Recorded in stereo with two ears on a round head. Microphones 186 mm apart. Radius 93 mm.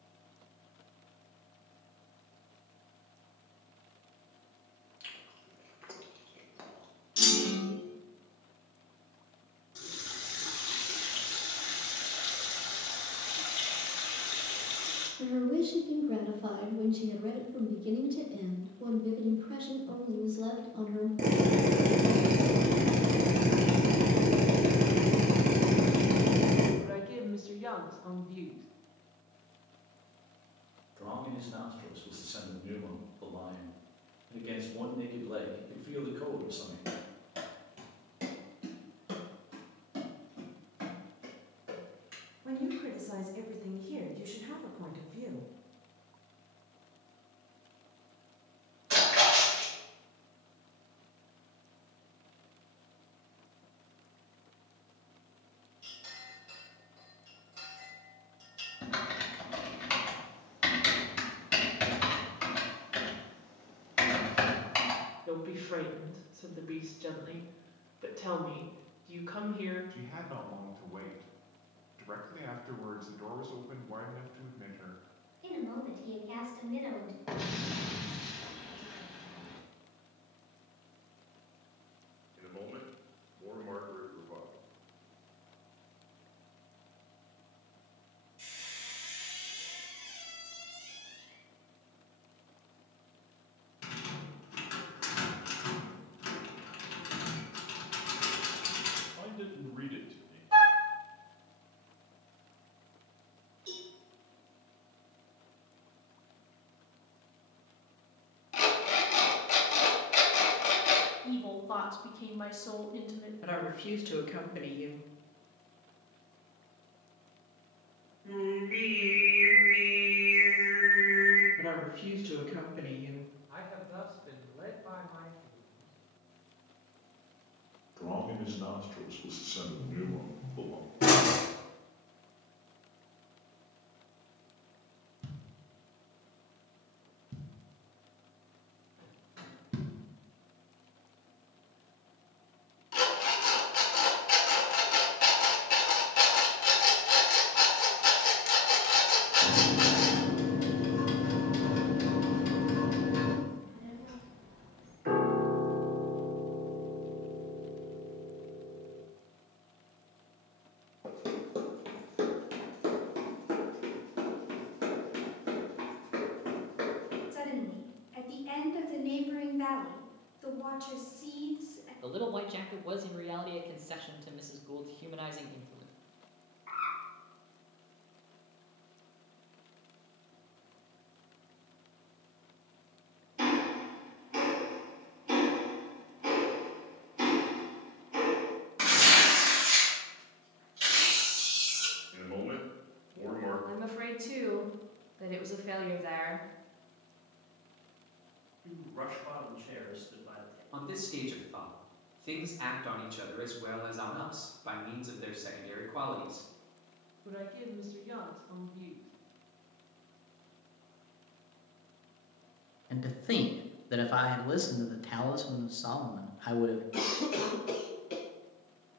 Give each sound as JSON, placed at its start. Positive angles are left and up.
{"t": 5.0, "sound": "chewing", "side_deg": -10, "distance_m": 0.7}
{"t": 7.2, "sound": "a clunk", "side_deg": 25, "distance_m": 1.1}
{"t": 9.8, "sound": "a running tap", "side_deg": 55, "distance_m": 1.0}
{"t": 15.2, "sound": "a woman speaking", "side_deg": -25, "distance_m": 0.7}
{"t": 21.2, "sound": "a drill", "side_deg": -40, "distance_m": 0.6}
{"t": 26.8, "sound": "a woman speaking", "side_deg": -5, "distance_m": 0.6}
{"t": 31.0, "sound": "a man speaking", "side_deg": -25, "distance_m": 1.3}
{"t": 36.9, "sound": "running footsteps", "side_deg": -15, "distance_m": 1.0}
{"t": 42.5, "sound": "a woman speaking", "side_deg": -55, "distance_m": 0.7}
{"t": 48.9, "sound": "a splash", "side_deg": -70, "distance_m": 1.6}
{"t": 55.8, "sound": "a clink", "side_deg": -50, "distance_m": 2.0}
{"t": 58.8, "sound": "typing on a keyboard", "side_deg": 5, "distance_m": 1.0}
{"t": 65.3, "sound": "a woman speaking", "side_deg": -40, "distance_m": 1.3}
{"t": 69.9, "sound": "a man speaking", "side_deg": -20, "distance_m": 0.6}
{"t": 75.4, "sound": "a woman speaking", "side_deg": -45, "distance_m": 1.9}
{"t": 77.3, "sound": "an explosion", "side_deg": 0, "distance_m": 0.8}
{"t": 82.4, "sound": "a man speaking", "side_deg": -15, "distance_m": 0.9}
{"t": 88.4, "sound": "a squeak", "side_deg": -30, "distance_m": 1.1}
{"t": 93.8, "sound": "a rattle", "side_deg": 75, "distance_m": 0.7}
{"t": 99.2, "sound": "a man speaking", "side_deg": -30, "distance_m": 0.9}
{"t": 100.5, "sound": "a flute", "side_deg": -25, "distance_m": 0.7}
{"t": 103.7, "sound": "a cowbell", "side_deg": -65, "distance_m": 1.7}
{"t": 108.5, "sound": "an alarm clock", "side_deg": 35, "distance_m": 0.7}
{"t": 111.2, "sound": "a woman speaking", "side_deg": 15, "distance_m": 0.8}
{"t": 113.4, "sound": "a woman speaking", "side_deg": 40, "distance_m": 0.7}
{"t": 118.2, "sound": "singing", "side_deg": -45, "distance_m": 2.0}
{"t": 121.6, "sound": "a woman speaking", "side_deg": -45, "distance_m": 1.0}
{"t": 123.5, "sound": "a man speaking", "side_deg": -15, "distance_m": 1.0}
{"t": 128.0, "sound": "a man speaking", "side_deg": 15, "distance_m": 1.2}
{"t": 129.8, "sound": "a pop", "side_deg": 45, "distance_m": 1.1}
{"t": 135.2, "sound": "a thud", "side_deg": -55, "distance_m": 0.6}
{"t": 139.0, "sound": "a drawer", "side_deg": -75, "distance_m": 1.6}
{"t": 142.9, "sound": "an alarm clock", "side_deg": 40, "distance_m": 0.8}
{"t": 149.4, "sound": "a microwave", "side_deg": 35, "distance_m": 1.2}
{"t": 153.4, "sound": "a child speaking", "side_deg": -55, "distance_m": 0.7}
{"t": 155.1, "sound": "a piano", "side_deg": -45, "distance_m": 0.7}
{"t": 161.0, "sound": "running footsteps", "side_deg": -15, "distance_m": 1.4}
{"t": 167.3, "sound": "a woman speaking", "side_deg": 60, "distance_m": 1.4}
{"t": 172.0, "sound": "a man speaking", "side_deg": -25, "distance_m": 0.5}
{"t": 176.7, "sound": "a bird", "side_deg": -40, "distance_m": 1.9}
{"t": 183.4, "sound": "ticking", "side_deg": -40, "distance_m": 1.1}
{"t": 188.8, "sound": "tearing paper", "side_deg": -70, "distance_m": 1.5}
{"t": 192.1, "sound": "a man speaking", "side_deg": -70, "distance_m": 2.0}
{"t": 193.7, "sound": "a woman speaking", "side_deg": -45, "distance_m": 0.6}
{"t": 198.6, "sound": "a man speaking", "side_deg": -75, "distance_m": 1.7}
{"t": 200.7, "sound": "a man speaking", "side_deg": -25, "distance_m": 1.1}
{"t": 207.2, "sound": "a woman speaking", "side_deg": -50, "distance_m": 0.7}
{"t": 212.9, "sound": "a man speaking", "side_deg": 60, "distance_m": 0.6}
{"t": 216.9, "sound": "a cough", "side_deg": 45, "distance_m": 1.2}